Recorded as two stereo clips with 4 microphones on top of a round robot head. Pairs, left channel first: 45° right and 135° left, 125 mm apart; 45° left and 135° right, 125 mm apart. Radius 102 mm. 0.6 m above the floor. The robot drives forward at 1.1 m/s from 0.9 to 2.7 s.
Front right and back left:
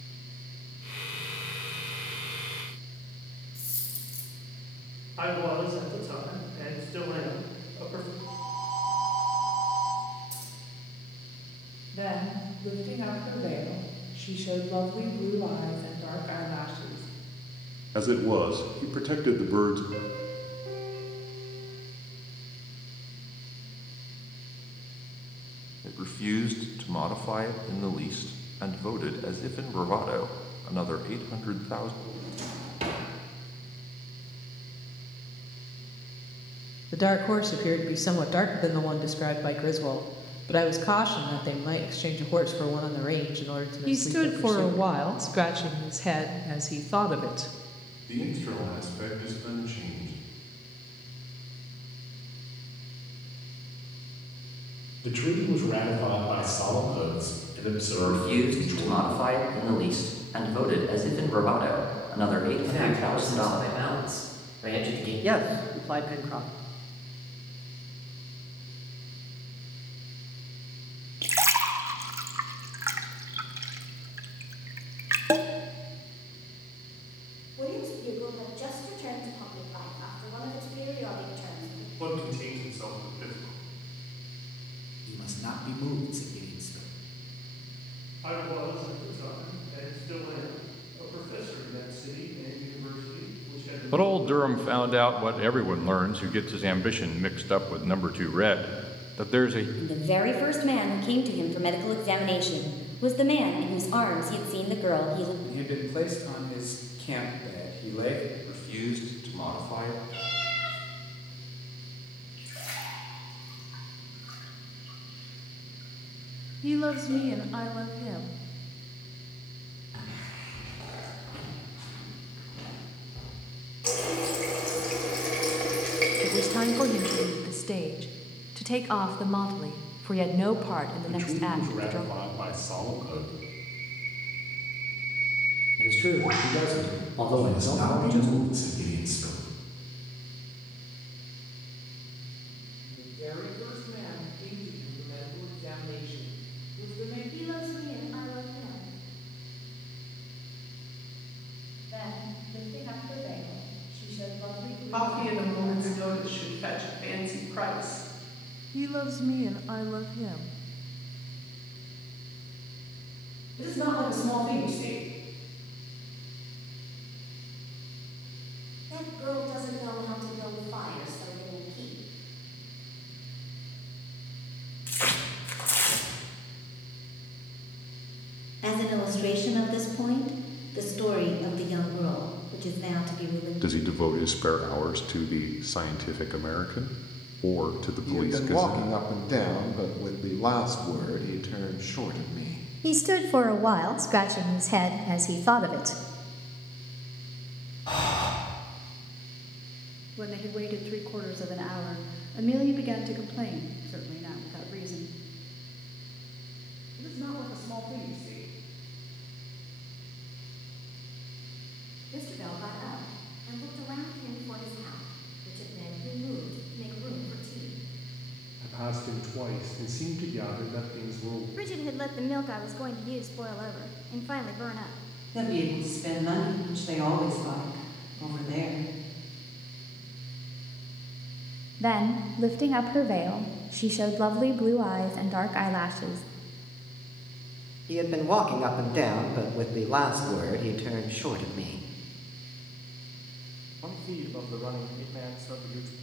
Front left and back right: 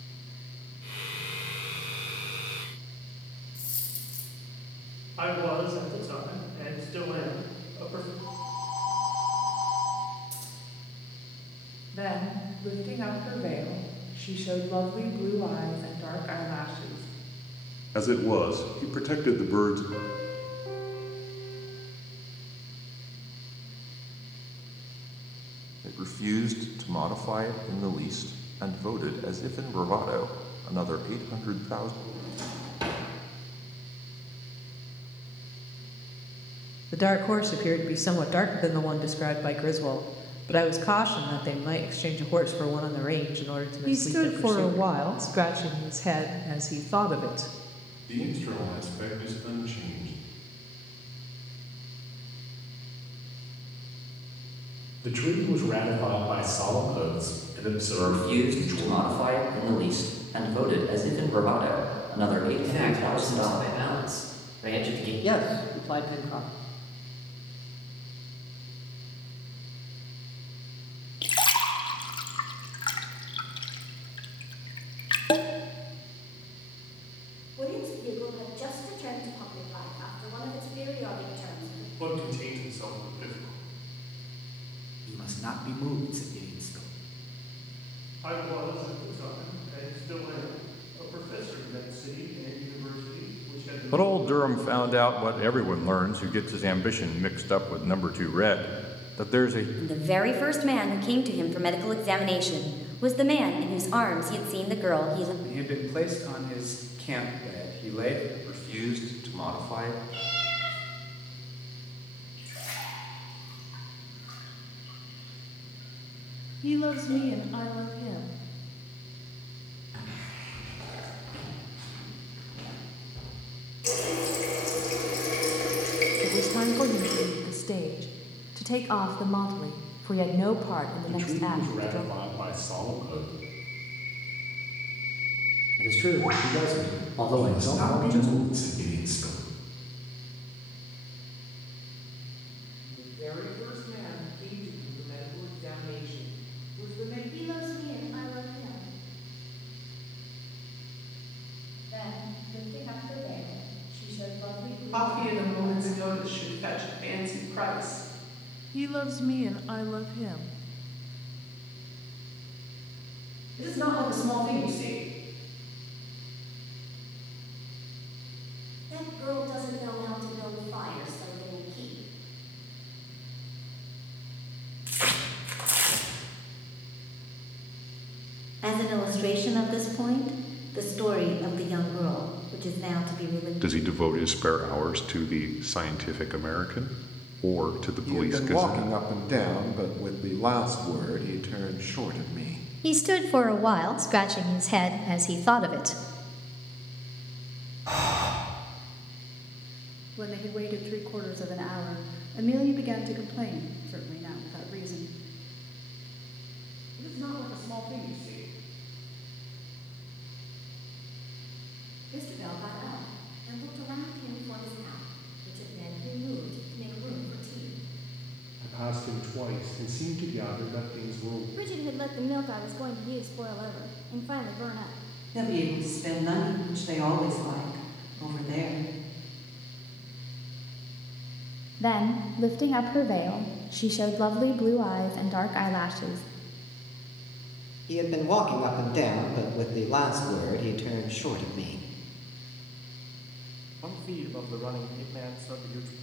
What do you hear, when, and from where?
3.5 s a dropped coin: 5° right, 1.2 m
5.2 s a man speaking: 155° right, 3 m
8.2 s a phone ringing: 85° right, 3 m
10.3 s scissors: 160° right, 2.5 m
11.9 s a woman speaking: 30° right, 2 m
17.9 s a man speaking: 100° left, 0.8 m
19.9 s a piano: 145° left, 1.0 m
25.8 s a man speaking: 110° right, 0.6 m
32.0 s a drawer: 170° left, 1.1 m
36.9 s a woman speaking: 5° right, 0.7 m
43.9 s a woman speaking: 150° right, 0.6 m
48.1 s a man speaking: 160° right, 2 m
55.0 s a man speaking: 70° right, 2.5 m
58.0 s a man speaking: 125° right, 1.8 m
62.6 s a man speaking: 155° right, 2.5 m
65.2 s a man speaking: 65° left, 1.0 m
71.2 s a splash: 75° left, 0.6 m
77.6 s a woman speaking: 25° right, 3.5 m
82.0 s a man speaking: 145° right, 4 m
85.1 s a man speaking: 35° right, 1.3 m
88.2 s a man speaking: 175° left, 2.5 m
93.9 s a man speaking: 70° left, 0.5 m
99.8 s a woman speaking: 45° right, 1.0 m
105.4 s a man speaking: 55° right, 1.5 m
108.3 s a man speaking: 50° right, 1.6 m
110.1 s a cat meowing: 130° right, 4 m
112.4 s a splash: 5° right, 3.5 m
116.6 s a woman speaking: 50° left, 0.9 m
119.9 s footsteps: 170° right, 3 m; by 123.3 s 140° right, 5 m
123.8 s a running tap: 35° left, 1.9 m
126.2 s a woman speaking: 35° left, 0.8 m
131.0 s a man speaking: 160° right, 1.4 m
133.4 s a bird: 155° left, 1.1 m
135.8 s a man speaking: 15° right, 1.2 m
137.4 s a man speaking: 35° right, 3.5 m
142.8 s a woman speaking: 25° right, 2.5 m
147.3 s a woman speaking: 120° right, 3 m
151.9 s a woman speaking: straight ahead, 3 m
154.9 s a woman speaking: 125° right, 3.5 m
158.7 s a woman speaking: 145° left, 0.6 m
163.6 s a woman speaking: 105° right, 4 m
168.9 s a woman speaking: 160° right, 4 m
174.9 s tearing paper: 90° right, 0.8 m
178.6 s a woman speaking: 60° right, 1.5 m
183.6 s a man speaking: 55° right, 0.6 m
188.1 s a man speaking: 80° right, 0.9 m
192.8 s a woman speaking: 150° left, 0.6 m
197.9 s breathing: 80° right, 1.5 m
200.2 s a woman speaking: 170° right, 1.1 m
207.0 s a woman speaking: 165° right, 1.4 m
212.1 s a woman speaking: 125° right, 2 m
218.6 s a man speaking: 170° right, 0.9 m
221.6 s a woman speaking: 130° right, 0.6 m
225.3 s a woman speaking: 145° right, 4 m
231.8 s a woman speaking: 80° left, 0.7 m
237.9 s a man speaking: 60° left, 1.1 m
243.8 s a man speaking: 170° left, 1.4 m